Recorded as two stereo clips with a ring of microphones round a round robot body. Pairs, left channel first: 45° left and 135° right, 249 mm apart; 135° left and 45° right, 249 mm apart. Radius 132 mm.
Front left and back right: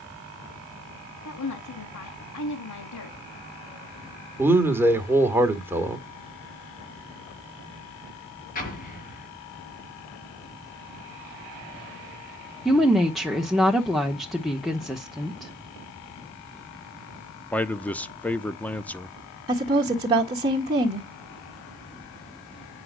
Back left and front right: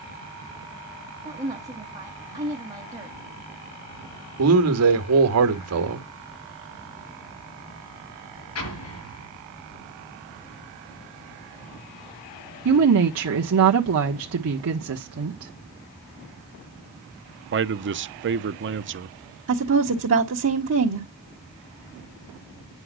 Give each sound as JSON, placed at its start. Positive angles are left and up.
{"t": 1.2, "sound": "a woman speaking", "azimuth_deg": 30, "distance_m": 4.5}
{"t": 4.4, "sound": "a man speaking", "azimuth_deg": -55, "distance_m": 1.9}
{"t": 8.6, "sound": "an explosion", "azimuth_deg": 105, "distance_m": 5.5}
{"t": 12.7, "sound": "a woman speaking", "azimuth_deg": -45, "distance_m": 1.4}
{"t": 17.5, "sound": "a man speaking", "azimuth_deg": -35, "distance_m": 0.8}
{"t": 19.5, "sound": "a woman speaking", "azimuth_deg": -70, "distance_m": 1.7}